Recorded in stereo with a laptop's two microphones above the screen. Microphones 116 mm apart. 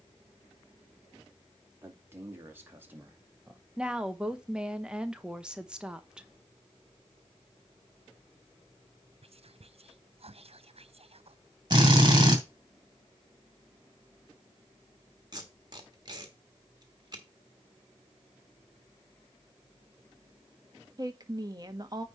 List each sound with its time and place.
1.8 s a man speaking: 20° right (ahead or behind), 2.5 m; by 3.6 s 10° right (ahead or behind), 1.8 m
3.8 s a woman speaking: 10° right (ahead or behind), 0.8 m
9.2 s whispering: 55° right (ahead or behind), 0.5 m
11.7 s a drill: 35° right (ahead or behind), 3 m
15.3 s tape being pulled: 35° right (ahead or behind), 1.3 m
21.0 s a woman speaking: 35° right (ahead or behind), 1.3 m